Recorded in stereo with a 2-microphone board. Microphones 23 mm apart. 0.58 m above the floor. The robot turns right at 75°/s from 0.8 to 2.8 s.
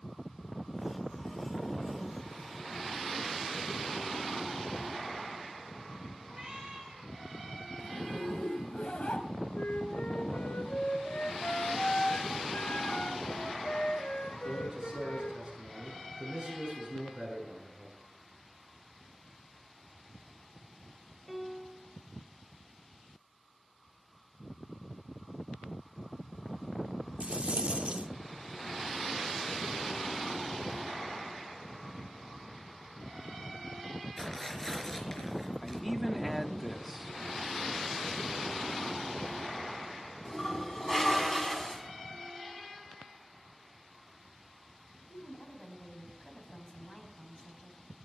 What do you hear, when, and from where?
6.3 s a cat meowing: 20° right (ahead or behind), 8.5 m
7.8 s a zipper: 70° left (ahead or behind), 3.5 m
9.6 s a flute: 80° left, 2.5 m
14.3 s a man speaking: 45° right (ahead or behind), 7.5 m
21.3 s a piano: 5° right (ahead or behind), 3 m
27.2 s a rattle: 65° right (ahead or behind), 0.8 m
34.2 s tearing paper: 20° left (ahead or behind), 3.5 m
35.6 s a man speaking: 10° right (ahead or behind), 1.3 m
40.2 s a toilet flushing: 25° left (ahead or behind), 4 m
45.1 s a woman speaking: 60° left (ahead or behind), 5 m